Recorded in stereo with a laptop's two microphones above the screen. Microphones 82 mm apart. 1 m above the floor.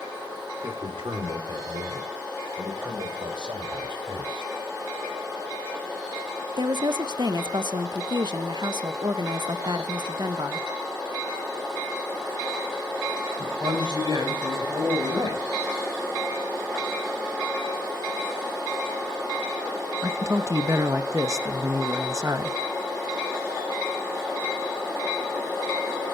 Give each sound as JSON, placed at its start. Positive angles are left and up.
{"t": 0.6, "sound": "a man speaking", "side_deg": -60, "distance_m": 2.5}
{"t": 6.6, "sound": "a woman speaking", "side_deg": -60, "distance_m": 0.9}
{"t": 13.4, "sound": "a man speaking", "side_deg": -65, "distance_m": 6.5}
{"t": 20.0, "sound": "a man speaking", "side_deg": -40, "distance_m": 0.8}